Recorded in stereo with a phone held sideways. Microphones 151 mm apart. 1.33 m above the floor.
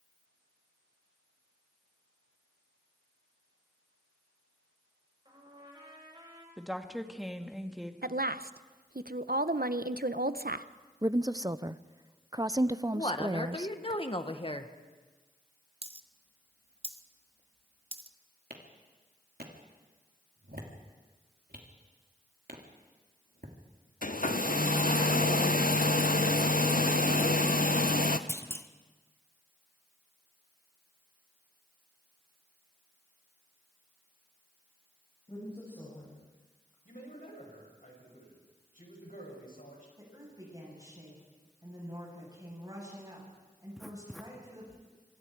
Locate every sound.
5.2 s a trumpet: 30° right (ahead or behind), 6 m
6.6 s a woman speaking: 5° right (ahead or behind), 1.7 m
8.0 s a woman speaking: 80° right, 0.8 m
11.0 s a woman speaking: 25° right (ahead or behind), 0.6 m
12.9 s a woman speaking: 35° left (ahead or behind), 1.3 m
15.8 s a dropped coin: 40° right (ahead or behind), 0.9 m
18.5 s a clap: 80° right, 3 m
24.0 s a hair dryer: 65° left (ahead or behind), 0.9 m
28.3 s a clunk: 15° left (ahead or behind), 0.9 m
35.3 s a woman speaking: 35° left (ahead or behind), 6.5 m
36.9 s a man speaking: 65° left (ahead or behind), 7.5 m
40.0 s a woman speaking: 25° right (ahead or behind), 9.5 m
43.8 s writing: centre (ahead or behind), 1.0 m